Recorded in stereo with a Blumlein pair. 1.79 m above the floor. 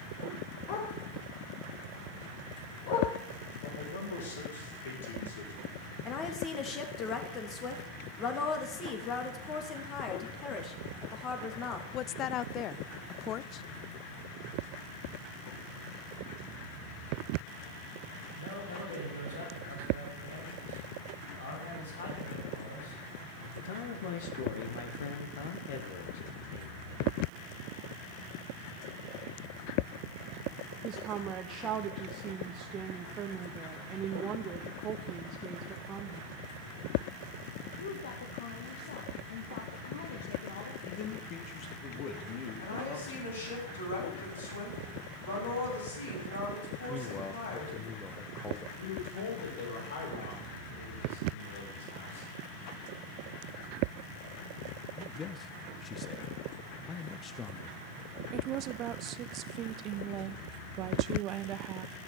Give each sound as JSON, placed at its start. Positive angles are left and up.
{"t": 0.7, "sound": "a dog barking", "azimuth_deg": 50, "distance_m": 3.5}
{"t": 3.6, "sound": "a man speaking", "azimuth_deg": 65, "distance_m": 5.0}
{"t": 6.0, "sound": "a woman speaking", "azimuth_deg": 30, "distance_m": 3.0}
{"t": 11.9, "sound": "a woman speaking", "azimuth_deg": 35, "distance_m": 0.5}
{"t": 18.4, "sound": "a man speaking", "azimuth_deg": 65, "distance_m": 6.0}
{"t": 23.4, "sound": "a man speaking", "azimuth_deg": 55, "distance_m": 2.0}
{"t": 30.8, "sound": "a woman speaking", "azimuth_deg": -25, "distance_m": 1.1}
{"t": 37.8, "sound": "a woman speaking", "azimuth_deg": 60, "distance_m": 2.0}
{"t": 40.8, "sound": "a man speaking", "azimuth_deg": 40, "distance_m": 3.0}
{"t": 42.6, "sound": "a woman speaking", "azimuth_deg": 65, "distance_m": 6.5}
{"t": 46.9, "sound": "a man speaking", "azimuth_deg": 20, "distance_m": 1.5}
{"t": 48.8, "sound": "a man speaking", "azimuth_deg": 70, "distance_m": 5.5}
{"t": 55.0, "sound": "a man speaking", "azimuth_deg": 20, "distance_m": 0.8}
{"t": 58.3, "sound": "a woman speaking", "azimuth_deg": -35, "distance_m": 0.8}